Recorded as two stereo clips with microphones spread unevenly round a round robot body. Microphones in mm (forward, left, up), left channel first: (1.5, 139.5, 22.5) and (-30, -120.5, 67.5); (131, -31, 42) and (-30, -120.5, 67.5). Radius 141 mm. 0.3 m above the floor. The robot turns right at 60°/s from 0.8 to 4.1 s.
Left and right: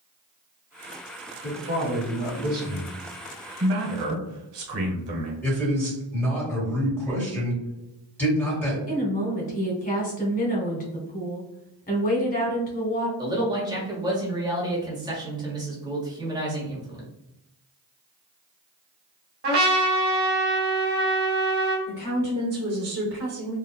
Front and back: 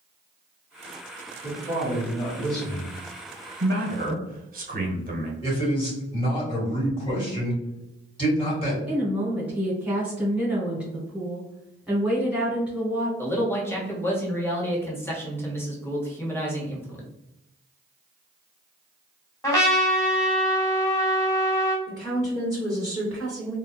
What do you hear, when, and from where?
1.4 s a man speaking: 115° right, 1.6 m; by 3.0 s 25° right, 1.6 m
3.6 s a man speaking: 145° right, 1.4 m; by 5.3 s 115° right, 1.4 m
5.4 s a man speaking: 20° left, 1.8 m
8.9 s a woman speaking: 120° left, 1.2 m
13.2 s a man speaking: 20° right, 1.2 m
19.4 s a trumpet: 40° right, 1.4 m
21.9 s a woman speaking: 55° right, 1.8 m